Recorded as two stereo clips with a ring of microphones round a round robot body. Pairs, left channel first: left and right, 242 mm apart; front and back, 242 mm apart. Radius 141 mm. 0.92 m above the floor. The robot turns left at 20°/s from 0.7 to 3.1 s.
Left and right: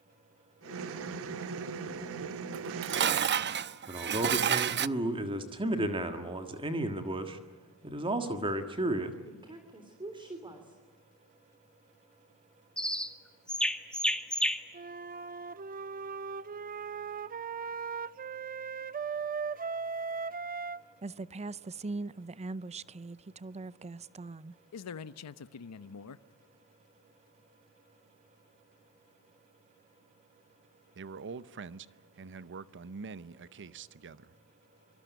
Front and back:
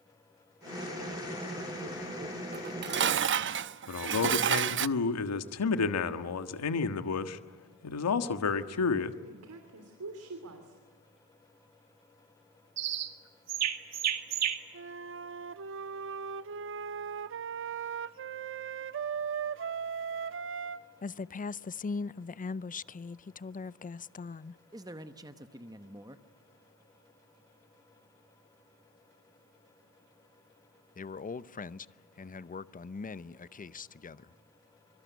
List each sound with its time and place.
2.5 s dishes clattering: 125° right, 0.7 m; by 4.9 s 135° right, 0.7 m
3.9 s a man speaking: 20° right, 1.5 m
9.2 s a woman speaking: 160° right, 3 m
12.8 s a bird: 175° left, 2 m
14.7 s a flute: 145° right, 0.7 m
21.0 s a woman speaking: 40° right, 0.6 m
24.7 s a man speaking: 105° left, 0.8 m
30.9 s a man speaking: 55° right, 0.8 m